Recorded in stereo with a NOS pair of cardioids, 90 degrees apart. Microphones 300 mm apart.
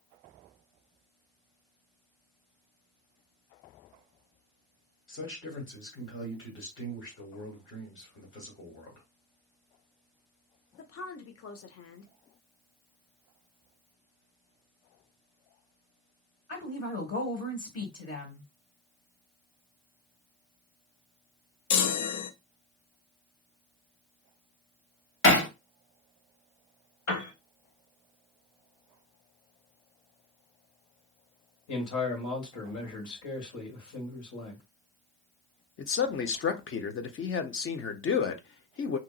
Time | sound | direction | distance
5.1 | a man speaking | 45° left | 1.6 m
10.8 | a woman speaking | 50° left | 0.9 m
16.5 | a woman speaking | 50° left | 1.7 m
21.7 | a chime | 70° left | 0.6 m
25.2 | hammering | 45° left | 1.2 m
27.1 | a piano | 60° left | 1.9 m
31.7 | a man speaking | 70° left | 1.9 m
35.8 | a man speaking | 45° left | 0.8 m